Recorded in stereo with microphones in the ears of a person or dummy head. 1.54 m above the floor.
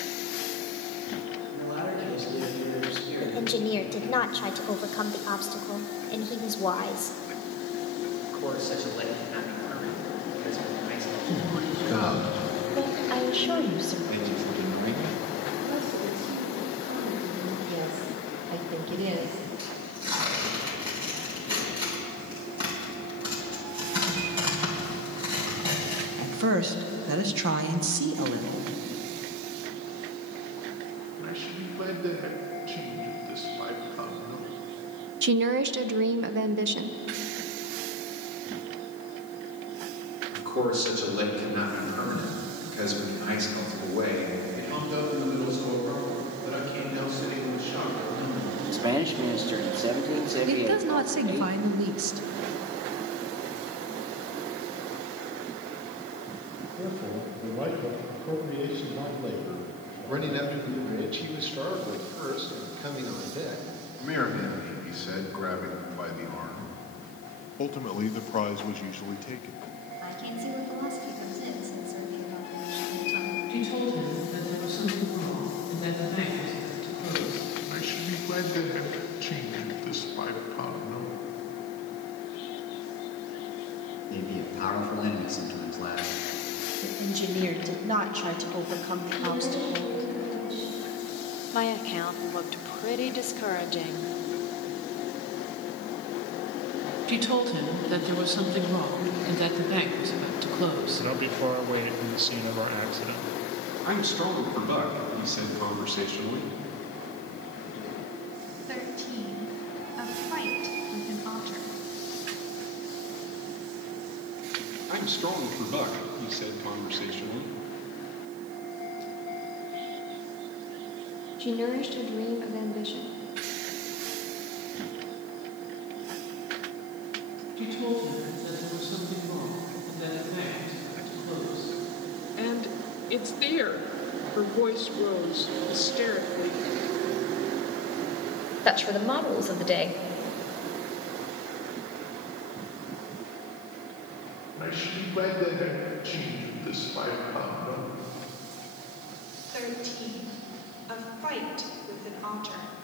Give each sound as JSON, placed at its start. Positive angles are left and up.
{"t": 1.5, "sound": "a man speaking", "side_deg": -45, "distance_m": 6.0}
{"t": 3.2, "sound": "a woman speaking", "side_deg": 25, "distance_m": 0.9}
{"t": 8.2, "sound": "a man speaking", "side_deg": 5, "distance_m": 4.5}
{"t": 11.3, "sound": "a man speaking", "side_deg": -10, "distance_m": 2.0}
{"t": 12.8, "sound": "a woman speaking", "side_deg": -5, "distance_m": 1.4}
{"t": 14.1, "sound": "a man speaking", "side_deg": -70, "distance_m": 1.2}
{"t": 15.6, "sound": "a woman speaking", "side_deg": -50, "distance_m": 2.0}
{"t": 17.7, "sound": "a woman speaking", "side_deg": -35, "distance_m": 0.9}
{"t": 19.6, "sound": "tearing paper", "side_deg": -30, "distance_m": 3.5}
{"t": 26.2, "sound": "a woman speaking", "side_deg": -70, "distance_m": 1.1}
{"t": 31.2, "sound": "a man speaking", "side_deg": -75, "distance_m": 1.3}
{"t": 35.2, "sound": "a woman speaking", "side_deg": -65, "distance_m": 0.6}
{"t": 40.3, "sound": "a man speaking", "side_deg": -85, "distance_m": 5.0}
{"t": 44.5, "sound": "a man speaking", "side_deg": -60, "distance_m": 6.5}
{"t": 48.7, "sound": "a man speaking", "side_deg": -20, "distance_m": 1.1}
{"t": 50.5, "sound": "a woman speaking", "side_deg": -80, "distance_m": 0.7}
{"t": 56.8, "sound": "a man speaking", "side_deg": -25, "distance_m": 2.5}
{"t": 60.1, "sound": "a man speaking", "side_deg": -20, "distance_m": 2.0}
{"t": 64.0, "sound": "a man speaking", "side_deg": 0, "distance_m": 3.5}
{"t": 67.6, "sound": "a man speaking", "side_deg": 35, "distance_m": 0.6}
{"t": 70.0, "sound": "a woman speaking", "side_deg": -80, "distance_m": 2.5}
{"t": 73.5, "sound": "a woman speaking", "side_deg": 20, "distance_m": 6.0}
{"t": 77.7, "sound": "a man speaking", "side_deg": 45, "distance_m": 1.9}
{"t": 84.1, "sound": "a man speaking", "side_deg": 40, "distance_m": 3.0}
{"t": 86.8, "sound": "a woman speaking", "side_deg": -45, "distance_m": 1.0}
{"t": 89.1, "sound": "a woman speaking", "side_deg": -30, "distance_m": 5.5}
{"t": 91.5, "sound": "a woman speaking", "side_deg": 45, "distance_m": 0.6}
{"t": 97.1, "sound": "a woman speaking", "side_deg": -85, "distance_m": 1.4}
{"t": 100.9, "sound": "a man speaking", "side_deg": -30, "distance_m": 0.8}
{"t": 103.8, "sound": "a man speaking", "side_deg": -85, "distance_m": 2.5}
{"t": 108.7, "sound": "a woman speaking", "side_deg": -10, "distance_m": 1.9}
{"t": 114.9, "sound": "a man speaking", "side_deg": -35, "distance_m": 1.5}
{"t": 121.4, "sound": "a woman speaking", "side_deg": 0, "distance_m": 1.5}
{"t": 127.6, "sound": "a woman speaking", "side_deg": -65, "distance_m": 3.0}
{"t": 132.4, "sound": "a woman speaking", "side_deg": 55, "distance_m": 0.6}
{"t": 138.7, "sound": "a woman speaking", "side_deg": 10, "distance_m": 1.0}
{"t": 144.6, "sound": "a man speaking", "side_deg": 20, "distance_m": 2.5}
{"t": 149.5, "sound": "a woman speaking", "side_deg": -45, "distance_m": 4.0}